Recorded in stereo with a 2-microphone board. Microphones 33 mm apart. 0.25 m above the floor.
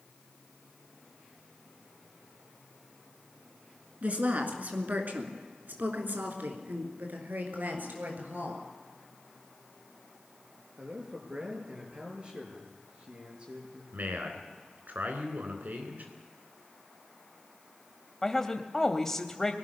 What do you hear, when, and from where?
4.0 s a woman speaking: 45° right (ahead or behind), 3.5 m; by 8.6 s 70° right (ahead or behind), 5 m
10.8 s a man speaking: 35° right (ahead or behind), 5.5 m
13.9 s a man speaking: 65° right (ahead or behind), 3.5 m
18.2 s a woman speaking: 15° left (ahead or behind), 1.0 m